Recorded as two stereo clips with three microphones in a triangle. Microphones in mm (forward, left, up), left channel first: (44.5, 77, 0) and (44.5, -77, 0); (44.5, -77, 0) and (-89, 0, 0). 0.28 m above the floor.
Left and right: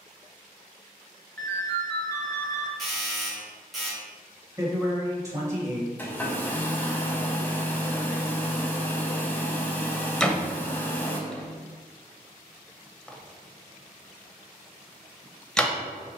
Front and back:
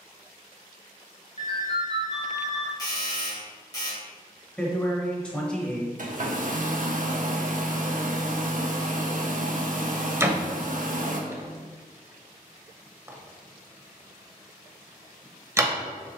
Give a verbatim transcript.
February twenty-eighth.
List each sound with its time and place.
1.4 s a ringtone: 5° left, 2.0 m
2.8 s a doorbell: 5° left, 1.6 m
4.6 s a man speaking: 100° right, 1.0 m
6.0 s a hair dryer: 165° left, 0.5 m
10.2 s a door slam: 165° left, 0.6 m